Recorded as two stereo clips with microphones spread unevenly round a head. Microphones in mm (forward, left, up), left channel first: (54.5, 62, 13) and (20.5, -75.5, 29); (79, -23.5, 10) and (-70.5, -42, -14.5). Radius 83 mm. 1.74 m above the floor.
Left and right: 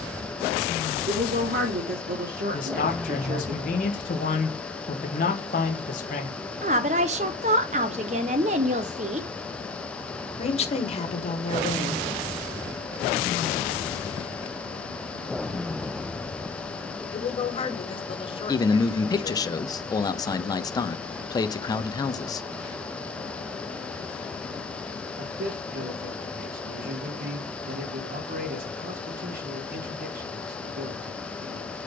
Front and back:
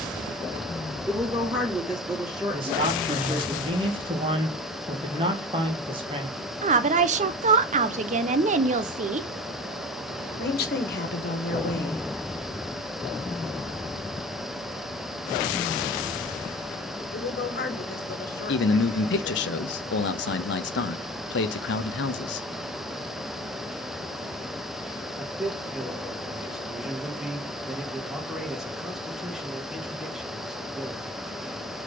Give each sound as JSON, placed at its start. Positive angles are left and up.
{"t": 1.1, "sound": "a woman speaking", "azimuth_deg": -95, "distance_m": 3.0}
{"t": 2.5, "sound": "a man speaking", "azimuth_deg": 125, "distance_m": 1.5}
{"t": 6.6, "sound": "a woman speaking", "azimuth_deg": -135, "distance_m": 0.8}
{"t": 10.4, "sound": "a woman speaking", "azimuth_deg": 30, "distance_m": 1.4}
{"t": 17.1, "sound": "a woman speaking", "azimuth_deg": 25, "distance_m": 1.5}
{"t": 18.5, "sound": "a man speaking", "azimuth_deg": 10, "distance_m": 0.8}
{"t": 25.2, "sound": "a man speaking", "azimuth_deg": -85, "distance_m": 2.0}